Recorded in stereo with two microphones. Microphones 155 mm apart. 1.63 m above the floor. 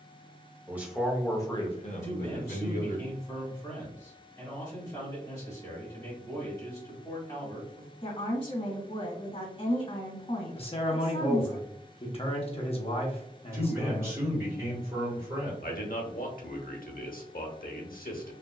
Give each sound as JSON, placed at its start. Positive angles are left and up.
{"t": 0.7, "sound": "a man speaking", "side_deg": -15, "distance_m": 0.9}
{"t": 2.0, "sound": "a man speaking", "side_deg": 20, "distance_m": 1.5}
{"t": 8.0, "sound": "a woman speaking", "side_deg": 40, "distance_m": 1.8}
{"t": 10.6, "sound": "a man speaking", "side_deg": 40, "distance_m": 0.8}
{"t": 13.5, "sound": "a man speaking", "side_deg": -30, "distance_m": 1.4}
{"t": 15.6, "sound": "a man speaking", "side_deg": 65, "distance_m": 0.9}